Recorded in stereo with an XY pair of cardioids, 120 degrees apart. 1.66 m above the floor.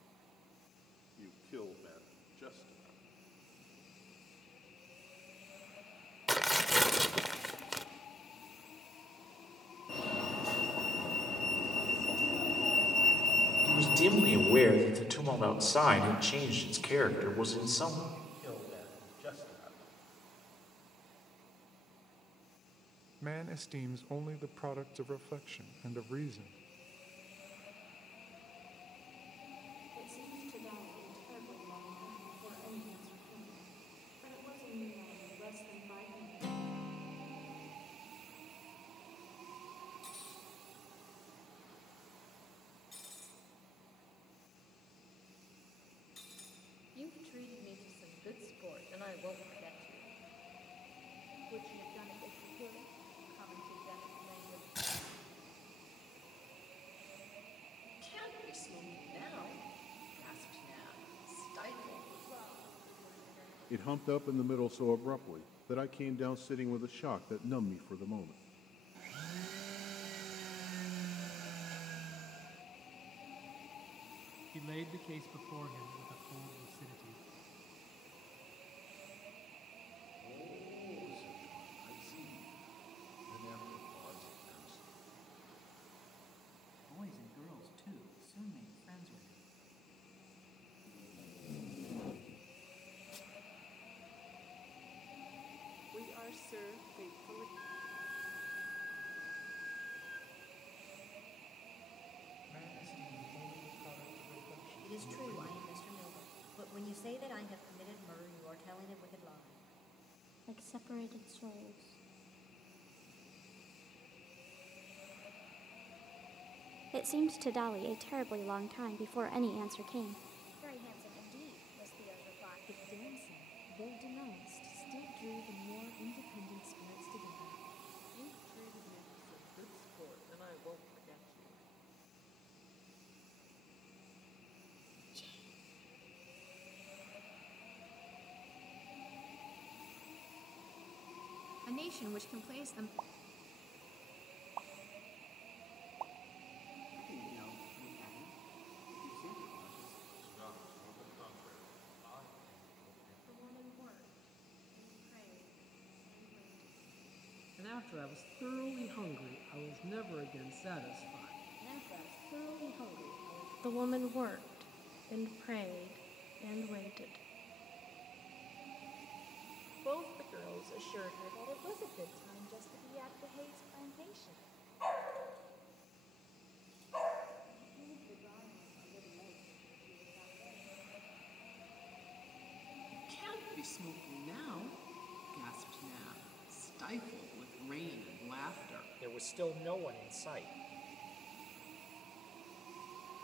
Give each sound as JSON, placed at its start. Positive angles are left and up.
{"t": 1.2, "sound": "a man speaking", "azimuth_deg": 45, "distance_m": 1.4}
{"t": 6.3, "sound": "tearing paper", "azimuth_deg": 15, "distance_m": 1.2}
{"t": 9.9, "sound": "a fire alarm", "azimuth_deg": 55, "distance_m": 2.5}
{"t": 13.7, "sound": "a man speaking", "azimuth_deg": 40, "distance_m": 4.5}
{"t": 18.1, "sound": "a man speaking", "azimuth_deg": 40, "distance_m": 8.5}
{"t": 23.2, "sound": "a man speaking", "azimuth_deg": -10, "distance_m": 0.7}
{"t": 29.9, "sound": "a woman speaking", "azimuth_deg": 50, "distance_m": 7.0}
{"t": 36.4, "sound": "a guitar", "azimuth_deg": 65, "distance_m": 2.5}
{"t": 40.0, "sound": "cutlery clinking", "azimuth_deg": 35, "distance_m": 7.5}
{"t": 47.0, "sound": "a woman speaking", "azimuth_deg": 55, "distance_m": 2.5}
{"t": 51.5, "sound": "a woman speaking", "azimuth_deg": 60, "distance_m": 2.0}
{"t": 54.8, "sound": "tearing paper", "azimuth_deg": 30, "distance_m": 4.5}
{"t": 57.9, "sound": "a woman speaking", "azimuth_deg": 60, "distance_m": 5.5}
{"t": 62.3, "sound": "a woman speaking", "azimuth_deg": 65, "distance_m": 5.5}
{"t": 63.7, "sound": "a man speaking", "azimuth_deg": 60, "distance_m": 0.5}
{"t": 69.0, "sound": "a blender", "azimuth_deg": -60, "distance_m": 0.6}
{"t": 74.5, "sound": "a man speaking", "azimuth_deg": -5, "distance_m": 1.3}
{"t": 80.2, "sound": "a man speaking", "azimuth_deg": 65, "distance_m": 6.0}
{"t": 86.8, "sound": "a man speaking", "azimuth_deg": 20, "distance_m": 3.0}
{"t": 90.9, "sound": "tape being pulled", "azimuth_deg": 50, "distance_m": 0.7}
{"t": 95.9, "sound": "a woman speaking", "azimuth_deg": 15, "distance_m": 1.0}
{"t": 97.6, "sound": "a flute", "azimuth_deg": 20, "distance_m": 4.5}
{"t": 102.5, "sound": "a man speaking", "azimuth_deg": 35, "distance_m": 6.5}
{"t": 104.8, "sound": "a woman speaking", "azimuth_deg": 30, "distance_m": 3.0}
{"t": 110.5, "sound": "a woman speaking", "azimuth_deg": 35, "distance_m": 1.0}
{"t": 116.9, "sound": "a woman speaking", "azimuth_deg": -25, "distance_m": 0.6}
{"t": 120.6, "sound": "a woman speaking", "azimuth_deg": 45, "distance_m": 1.2}
{"t": 122.7, "sound": "a woman speaking", "azimuth_deg": 65, "distance_m": 1.0}
{"t": 128.1, "sound": "a woman speaking", "azimuth_deg": 60, "distance_m": 1.7}
{"t": 135.1, "sound": "whispering", "azimuth_deg": 20, "distance_m": 1.7}
{"t": 141.7, "sound": "a woman speaking", "azimuth_deg": 0, "distance_m": 1.5}
{"t": 143.0, "sound": "a pop", "azimuth_deg": -65, "distance_m": 0.7}
{"t": 146.9, "sound": "a man speaking", "azimuth_deg": 65, "distance_m": 4.5}
{"t": 150.1, "sound": "a man speaking", "azimuth_deg": 50, "distance_m": 10.0}
{"t": 153.3, "sound": "a woman speaking", "azimuth_deg": 65, "distance_m": 5.5}
{"t": 157.6, "sound": "a man speaking", "azimuth_deg": -5, "distance_m": 1.3}
{"t": 161.6, "sound": "a man speaking", "azimuth_deg": 70, "distance_m": 2.5}
{"t": 163.6, "sound": "a woman speaking", "azimuth_deg": 50, "distance_m": 1.1}
{"t": 169.8, "sound": "a woman speaking", "azimuth_deg": 10, "distance_m": 1.2}
{"t": 174.8, "sound": "a dog barking", "azimuth_deg": 15, "distance_m": 4.5}
{"t": 177.5, "sound": "a woman speaking", "azimuth_deg": 50, "distance_m": 4.5}
{"t": 182.9, "sound": "a woman speaking", "azimuth_deg": 20, "distance_m": 3.5}
{"t": 189.0, "sound": "a man speaking", "azimuth_deg": 15, "distance_m": 1.4}